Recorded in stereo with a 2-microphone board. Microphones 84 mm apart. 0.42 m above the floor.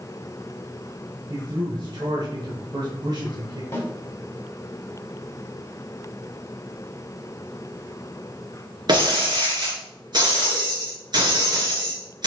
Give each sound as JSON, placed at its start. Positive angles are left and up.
{"t": 1.3, "sound": "a man speaking", "side_deg": -55, "distance_m": 1.5}
{"t": 3.7, "sound": "a snare drum", "side_deg": 30, "distance_m": 2.0}
{"t": 8.9, "sound": "breaking glass", "side_deg": -55, "distance_m": 3.5}